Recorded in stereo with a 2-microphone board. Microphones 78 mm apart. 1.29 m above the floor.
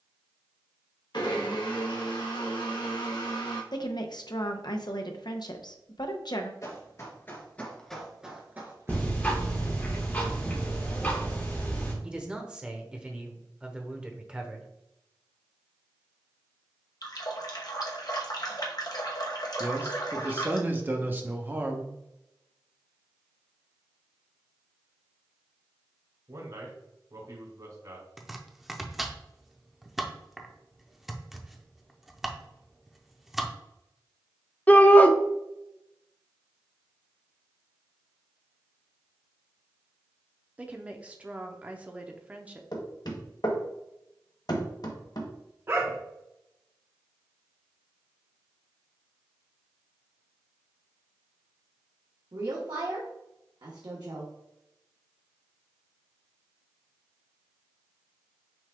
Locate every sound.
1.1 s a blender: 70° left (ahead or behind), 1.1 m
3.7 s a woman speaking: 65° left (ahead or behind), 0.6 m
6.6 s running footsteps: 45° left (ahead or behind), 1.8 m; by 9.1 s 40° right (ahead or behind), 1.5 m
8.9 s ticking: 25° left (ahead or behind), 1.5 m
12.0 s a man speaking: 15° right (ahead or behind), 0.8 m
17.0 s a running tap: 60° left (ahead or behind), 0.8 m
19.6 s a man speaking: 25° right (ahead or behind), 0.8 m
26.3 s a man speaking: 55° right (ahead or behind), 2 m
28.2 s chopping: 5° right (ahead or behind), 0.6 m
34.7 s a shout: 20° left (ahead or behind), 0.5 m
40.6 s a woman speaking: 20° right (ahead or behind), 0.6 m
42.7 s knocking: 60° left (ahead or behind), 0.8 m
45.7 s a dog barking: 30° right (ahead or behind), 0.8 m
52.3 s a woman speaking: 65° right (ahead or behind), 1.1 m